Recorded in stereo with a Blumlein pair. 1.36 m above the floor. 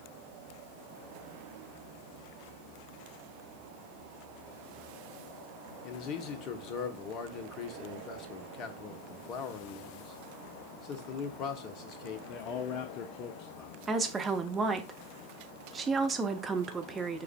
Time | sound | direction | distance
5.8 | a man speaking | 35° left | 0.8 m
12.3 | a man speaking | 35° left | 0.5 m
13.9 | a woman speaking | 15° right | 0.7 m